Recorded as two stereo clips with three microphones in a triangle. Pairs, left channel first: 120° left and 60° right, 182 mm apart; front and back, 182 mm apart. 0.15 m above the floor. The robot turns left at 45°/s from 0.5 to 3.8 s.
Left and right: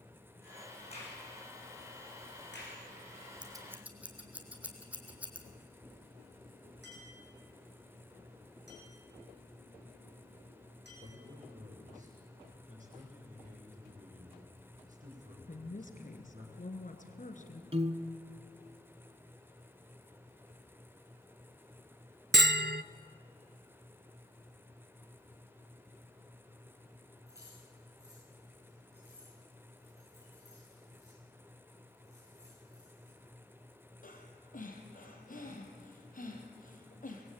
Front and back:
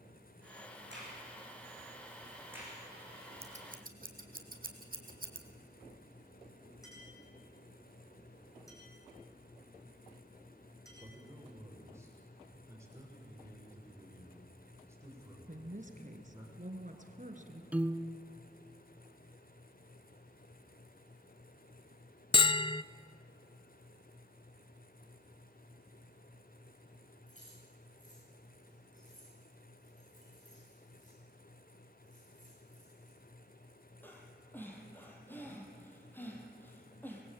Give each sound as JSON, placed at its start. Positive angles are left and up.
{"t": 0.9, "sound": "a crack", "azimuth_deg": 175, "distance_m": 7.0}
{"t": 3.4, "sound": "scissors", "azimuth_deg": -125, "distance_m": 2.0}
{"t": 6.8, "sound": "a clink", "azimuth_deg": -70, "distance_m": 6.0}
{"t": 11.0, "sound": "a man speaking", "azimuth_deg": -105, "distance_m": 7.0}
{"t": 15.5, "sound": "a woman speaking", "azimuth_deg": 150, "distance_m": 2.0}
{"t": 17.7, "sound": "a piano", "azimuth_deg": -100, "distance_m": 0.8}
{"t": 22.3, "sound": "a bell", "azimuth_deg": -60, "distance_m": 0.5}
{"t": 27.3, "sound": "keys jangling", "azimuth_deg": 45, "distance_m": 9.0}
{"t": 34.0, "sound": "breathing", "azimuth_deg": 80, "distance_m": 3.0}